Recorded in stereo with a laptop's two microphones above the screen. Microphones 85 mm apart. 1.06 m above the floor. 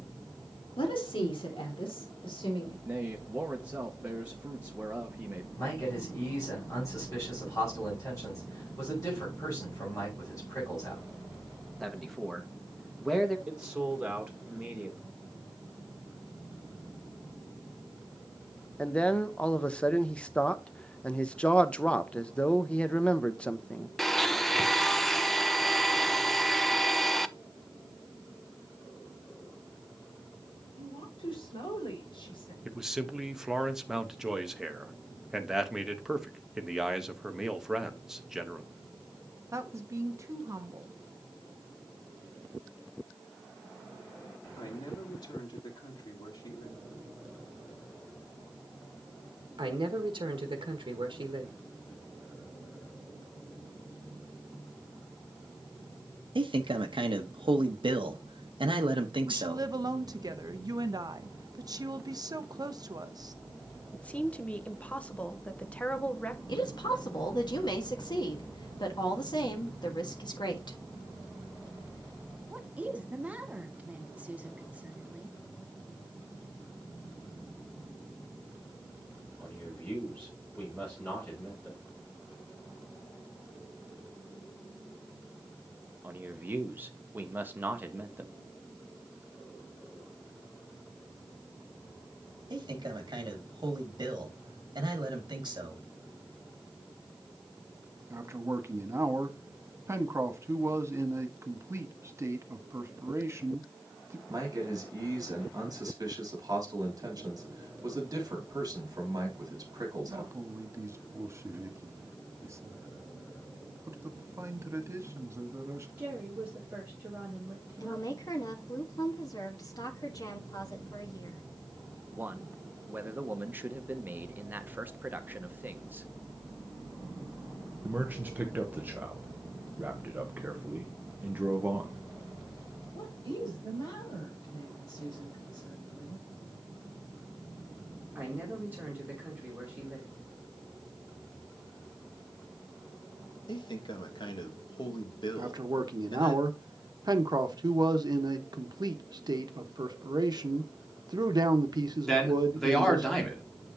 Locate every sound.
0.8 s a woman speaking: 80° left, 1.8 m; by 2.8 s 85° left, 3.5 m
2.9 s a man speaking: 20° right (ahead or behind), 0.9 m
5.6 s a man speaking: 40° left (ahead or behind), 5 m
11.8 s a man speaking: centre (ahead or behind), 1.1 m
13.5 s a man speaking: 10° right (ahead or behind), 1.5 m
18.8 s a man speaking: 15° left (ahead or behind), 0.8 m
24.0 s a blender: centre (ahead or behind), 0.6 m
30.8 s a woman speaking: 80° left, 5 m
32.6 s a man speaking: 5° right (ahead or behind), 0.8 m
39.5 s a woman speaking: 35° right (ahead or behind), 0.9 m
44.6 s a man speaking: 65° left (ahead or behind), 1.9 m
49.6 s a man speaking: 70° right (ahead or behind), 1.2 m
56.4 s a man speaking: 80° right, 0.9 m
59.2 s a woman speaking: 50° right (ahead or behind), 0.7 m
63.9 s a woman speaking: 15° left (ahead or behind), 0.8 m
66.5 s a woman speaking: 55° left (ahead or behind), 1.5 m
72.5 s a woman speaking: 15° right (ahead or behind), 1.8 m
79.4 s a man speaking: 25° left (ahead or behind), 4 m
86.0 s a man speaking: 25° right (ahead or behind), 0.8 m
92.5 s a man speaking: 55° right (ahead or behind), 1.9 m
98.1 s a man speaking: 35° right (ahead or behind), 1.4 m
104.3 s a man speaking: 45° right (ahead or behind), 3 m
110.1 s a man speaking: 35° right (ahead or behind), 1.4 m
116.0 s a woman speaking: 20° right (ahead or behind), 2.5 m
117.8 s a woman speaking: 45° left (ahead or behind), 1.2 m
122.1 s a man speaking: 25° right (ahead or behind), 1.0 m
127.8 s a man speaking: 20° right (ahead or behind), 0.7 m
132.9 s a woman speaking: 50° left (ahead or behind), 6 m
138.2 s a man speaking: 20° right (ahead or behind), 3 m
143.5 s a man speaking: 65° left (ahead or behind), 1.6 m
145.4 s a man speaking: 55° right (ahead or behind), 1.0 m
152.1 s a man speaking: 5° left (ahead or behind), 1.9 m